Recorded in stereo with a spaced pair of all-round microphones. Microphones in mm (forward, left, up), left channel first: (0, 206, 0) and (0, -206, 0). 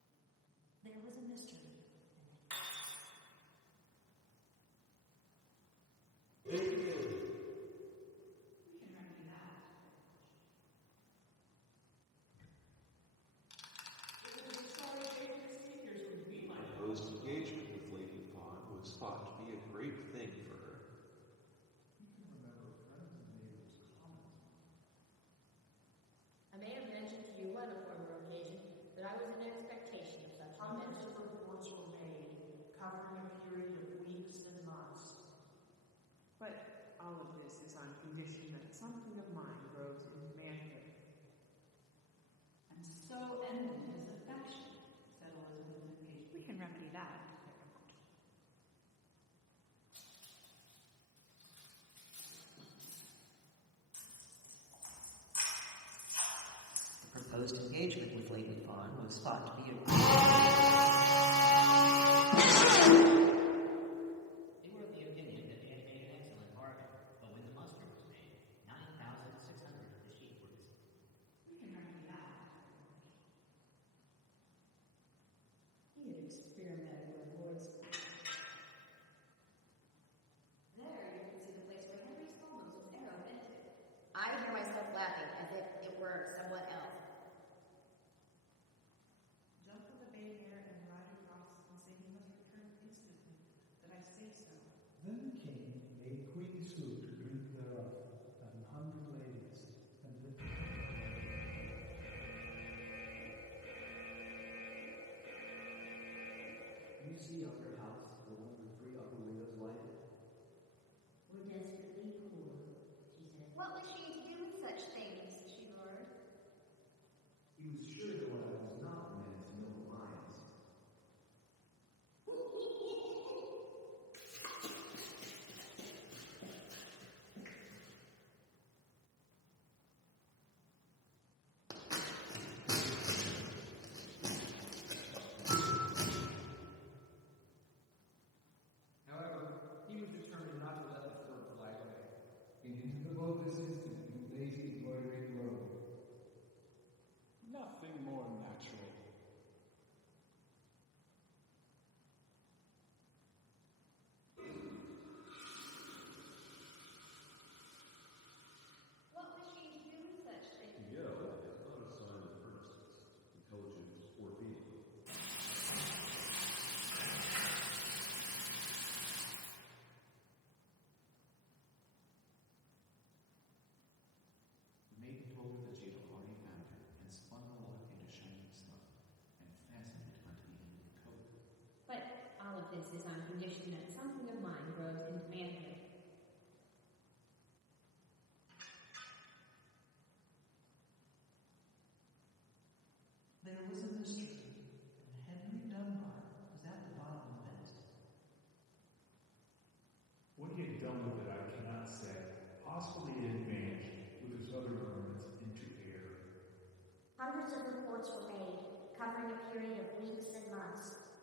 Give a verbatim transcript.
There was a mystery. We can remedy that. It was a sorry day for seniors when we might know. Rose's engagement with Lady Fawn was thought to be a great thing for her. You can remember friends and neighbors' comments. I may have mentioned to you on a former occasion that I was in expectation of such comments. Hundreds of reports were made, covering a period of weeks and months. But all of this is on condition that something of mine grows into manhood. And so ended his affection, said Elizabeth engagement. We can remedy that. The proposed engagement with Lady Fawn was thought to be a see of your house, the one with three upper windows lighted? We're desperately poor, she said. What was she to do with such things, she roared? He was sure that what I was not meant to know minds. Nothing more natural. What was she to do with such things? Yeah, it's not a sign of earnestness, intelligence, or being. The maiden told her that she had already found her and spun her off into shining snuff and fastened it onto the end of the coat. But all of this is on condition that something of mine grows into manhood. There was a mystery, and Henry Dunbar was at the bottom of it. What he had done with it, I cannot say. Possibly it had vanished with its other garments into air. Hundreds of reports were made, covering a period of weeks and months.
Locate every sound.
0.8 s a woman speaking: 55° right (ahead or behind), 0.7 m
2.5 s cutlery clinking: 25° right (ahead or behind), 1.0 m
6.5 s a blender: 25° right (ahead or behind), 1.1 m
8.7 s a woman speaking: 85° left, 1.4 m
12.3 s ticking: 50° left (ahead or behind), 0.5 m
14.2 s a woman speaking: 75° left (ahead or behind), 1.9 m
16.4 s a man speaking: 10° right (ahead or behind), 0.5 m
22.0 s a man speaking: 55° left (ahead or behind), 1.2 m
26.5 s a woman speaking: 25° right (ahead or behind), 0.9 m
30.6 s a woman speaking: 75° left (ahead or behind), 2 m
36.4 s a woman speaking: 10° right (ahead or behind), 0.6 m
42.7 s a woman speaking: 80° left, 1.2 m
46.3 s a woman speaking: 5° right (ahead or behind), 0.6 m
49.9 s cutlery clinking: 20° left (ahead or behind), 1.4 m
53.9 s tearing paper: 55° left (ahead or behind), 1.2 m
57.0 s a man speaking: 75° right (ahead or behind), 0.6 m
59.9 s a drill: 40° left (ahead or behind), 1.9 m
62.3 s a scream: 50° left (ahead or behind), 0.6 m
64.6 s a man speaking: 55° left (ahead or behind), 1.1 m
71.5 s a woman speaking: 80° left, 1.2 m
76.0 s a woman speaking: 15° right (ahead or behind), 1.4 m
77.8 s a squeak: 60° left (ahead or behind), 0.6 m
80.7 s a woman speaking: 55° left (ahead or behind), 2.5 m
84.1 s a woman speaking: 40° right (ahead or behind), 0.6 m
89.6 s a woman speaking: 25° left (ahead or behind), 1.2 m
95.0 s a man speaking: 35° right (ahead or behind), 1.1 m
100.4 s an alarm: 35° left (ahead or behind), 1.1 m
107.0 s a man speaking: centre (ahead or behind), 1.1 m
111.3 s a woman speaking: 25° left (ahead or behind), 1.6 m
113.5 s a woman speaking: 45° right (ahead or behind), 0.7 m
117.6 s a man speaking: 40° left (ahead or behind), 2 m
122.3 s laughter: 60° left (ahead or behind), 1.7 m
124.1 s running footsteps: 5° right (ahead or behind), 1.3 m; by 128.0 s 65° left (ahead or behind), 3.5 m
127.5 s a finger snap: 50° left (ahead or behind), 1.2 m
131.7 s scissors: 10° right (ahead or behind), 0.8 m
135.5 s a piano: 60° left (ahead or behind), 1.9 m
139.1 s a man speaking: 40° left (ahead or behind), 1.1 m
142.6 s a man speaking: 15° right (ahead or behind), 1.5 m
147.4 s a man speaking: 15° right (ahead or behind), 0.6 m
154.4 s a toilet flushing: 40° left (ahead or behind), 2 m
159.1 s a woman speaking: centre (ahead or behind), 1.9 m
160.8 s a man speaking: 35° left (ahead or behind), 0.6 m
165.1 s frying: 75° left (ahead or behind), 2 m
169.3 s a dropped coin: 5° right (ahead or behind), 0.5 m
174.9 s a man speaking: 60° left (ahead or behind), 1.3 m
181.9 s a woman speaking: 15° right (ahead or behind), 1.2 m
188.5 s a squeak: 35° right (ahead or behind), 0.6 m
193.4 s a woman speaking: 70° left (ahead or behind), 1.7 m
200.4 s a man speaking: 20° left (ahead or behind), 1.5 m
207.2 s a woman speaking: centre (ahead or behind), 1.2 m